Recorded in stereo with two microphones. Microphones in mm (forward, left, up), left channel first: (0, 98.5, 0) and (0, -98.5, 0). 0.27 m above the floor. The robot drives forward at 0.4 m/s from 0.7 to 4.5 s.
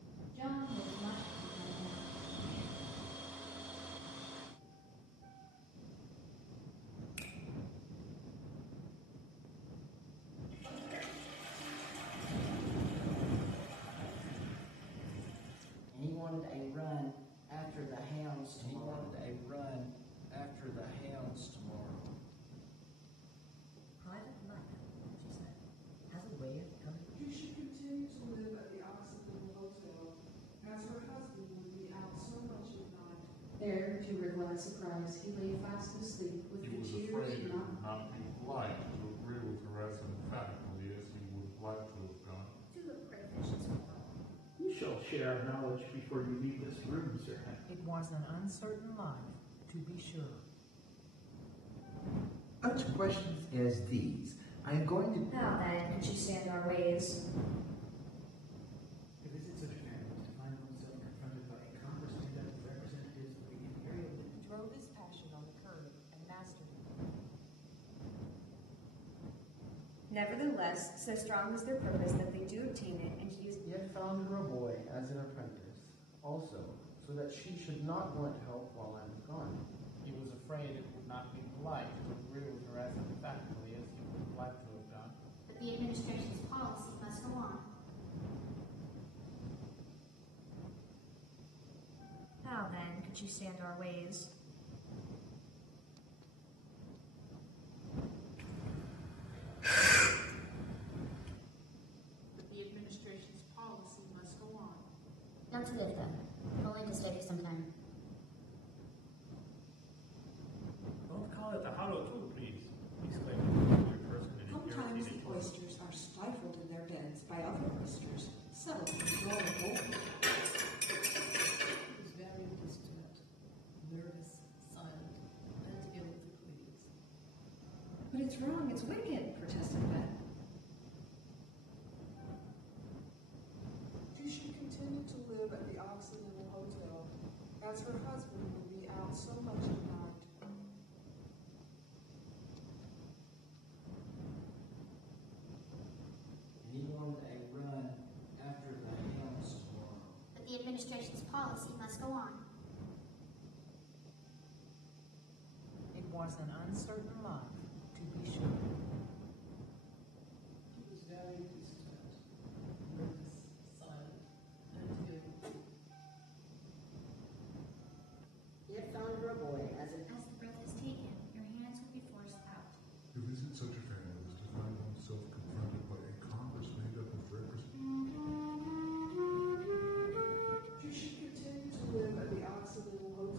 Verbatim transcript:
John was much and he wanted a run after the hounds tomorrow. He wanted a run after the hounds tomorrow. Private life, she said, has a way of coming. She should continue to live at the Occidental Hotel, as her husband would be out so much at night. There, to her glad surprise, he lay fast asleep with the tears. He was afraid it would not be polite to agree with her as emphatically as he would like to have done. Do look crayfishes for all. You shall share our knowledge before you leave this room, Sir Henry. It was an uncertain life, to be sure. Such questions as these, I am going to... Now then, can she stand our ways? The visits of families to find oneself confronted by a congressman that is representatives of the imperial... Drove his passion on the curb and mastered it. Nevertheless, so strong was their purpose that they do obtain it, and he is... Yet found her a boy as an apprentice, also, so that she should not want help while I was gone. He was afraid it would not be polite to agree with her as emphatically as he would like to have done. But the administration's policy must go on. How then could you stand our ways? But the administration's policy must go on. Not to live, though. Only to stay for some time. Don't call it the hollow too, please, exclaimed the person in Sometimes the oysters are stifled in their beds by other oysters, settled in the door open. He was very distant, nervous, silent, and ill to please. But it's wrong, it's wicked, protested Beth. She should continue to live at the Occidental Hotel, as her husband would be out so much at night. And he wanted a run after the hounds tomorrow. But the administration's policy must go on. It was an uncertain life, to be sure. He was very distant, nervous, silent, and ill. Yet found her a boy as an... As the breath is taken, your hands will be forced out. To visit such a family is to find oneself confronted by a Congress made up of representatives. You should continue to live at the Occidental Hotel.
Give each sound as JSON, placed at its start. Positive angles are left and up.
{"t": 0.3, "sound": "a woman speaking", "side_deg": -45, "distance_m": 5.0}
{"t": 7.2, "sound": "a finger snap", "side_deg": -10, "distance_m": 1.5}
{"t": 10.4, "sound": "a toilet flushing", "side_deg": -40, "distance_m": 1.9}
{"t": 15.9, "sound": "a man speaking", "side_deg": -5, "distance_m": 1.2}
{"t": 18.6, "sound": "a man speaking", "side_deg": -10, "distance_m": 1.9}
{"t": 23.9, "sound": "a man speaking", "side_deg": 20, "distance_m": 1.2}
{"t": 27.2, "sound": "a woman speaking", "side_deg": -55, "distance_m": 5.0}
{"t": 33.6, "sound": "a woman speaking", "side_deg": 15, "distance_m": 3.0}
{"t": 36.6, "sound": "a man speaking", "side_deg": 15, "distance_m": 1.5}
{"t": 42.7, "sound": "a woman speaking", "side_deg": -5, "distance_m": 3.5}
{"t": 44.6, "sound": "a man speaking", "side_deg": 25, "distance_m": 3.0}
{"t": 47.7, "sound": "a woman speaking", "side_deg": 20, "distance_m": 1.0}
{"t": 52.6, "sound": "a man speaking", "side_deg": 20, "distance_m": 2.0}
{"t": 55.3, "sound": "a woman speaking", "side_deg": -30, "distance_m": 4.0}
{"t": 59.2, "sound": "a man speaking", "side_deg": -20, "distance_m": 5.0}
{"t": 64.3, "sound": "a woman speaking", "side_deg": -15, "distance_m": 1.3}
{"t": 70.1, "sound": "a woman speaking", "side_deg": -40, "distance_m": 1.4}
{"t": 73.7, "sound": "a man speaking", "side_deg": 10, "distance_m": 1.1}
{"t": 80.0, "sound": "a man speaking", "side_deg": 10, "distance_m": 1.2}
{"t": 85.5, "sound": "a woman speaking", "side_deg": 20, "distance_m": 1.9}
{"t": 92.4, "sound": "a woman speaking", "side_deg": 5, "distance_m": 0.9}
{"t": 98.4, "sound": "breathing", "side_deg": -5, "distance_m": 1.5}
{"t": 102.4, "sound": "a woman speaking", "side_deg": -20, "distance_m": 2.0}
{"t": 105.5, "sound": "a woman speaking", "side_deg": 25, "distance_m": 1.2}
{"t": 111.1, "sound": "a man speaking", "side_deg": 15, "distance_m": 1.7}
{"t": 114.5, "sound": "a woman speaking", "side_deg": 25, "distance_m": 2.5}
{"t": 118.9, "sound": "cutlery clinking", "side_deg": -40, "distance_m": 2.0}
{"t": 121.8, "sound": "a woman speaking", "side_deg": 25, "distance_m": 1.5}
{"t": 128.1, "sound": "a woman speaking", "side_deg": -55, "distance_m": 2.5}
{"t": 134.2, "sound": "a woman speaking", "side_deg": -20, "distance_m": 1.1}
{"t": 140.4, "sound": "a snare drum", "side_deg": 15, "distance_m": 1.1}
{"t": 146.6, "sound": "a man speaking", "side_deg": -30, "distance_m": 2.5}
{"t": 150.3, "sound": "a woman speaking", "side_deg": 25, "distance_m": 1.4}
{"t": 155.9, "sound": "a woman speaking", "side_deg": -15, "distance_m": 0.9}
{"t": 160.7, "sound": "a woman speaking", "side_deg": -25, "distance_m": 1.6}
{"t": 165.4, "sound": "a whoosh", "side_deg": 5, "distance_m": 1.2}
{"t": 168.7, "sound": "a man speaking", "side_deg": -10, "distance_m": 3.5}
{"t": 170.1, "sound": "a woman speaking", "side_deg": -45, "distance_m": 2.5}
{"t": 173.1, "sound": "a man speaking", "side_deg": -25, "distance_m": 2.5}
{"t": 177.7, "sound": "a flute", "side_deg": -30, "distance_m": 0.7}
{"t": 180.8, "sound": "a woman speaking", "side_deg": -10, "distance_m": 4.5}